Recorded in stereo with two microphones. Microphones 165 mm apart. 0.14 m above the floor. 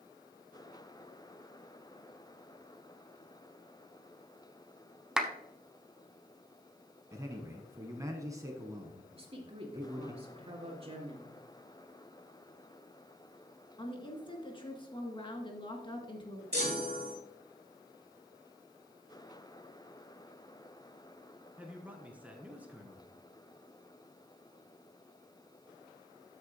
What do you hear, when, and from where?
5.2 s a clap: 5° right (ahead or behind), 0.9 m
7.1 s a man speaking: 20° right (ahead or behind), 1.1 m
9.1 s a woman speaking: 35° right (ahead or behind), 2.5 m
13.8 s a woman speaking: 30° left (ahead or behind), 1.7 m
16.5 s a chime: 75° right (ahead or behind), 3.5 m
21.6 s a man speaking: 10° right (ahead or behind), 1.3 m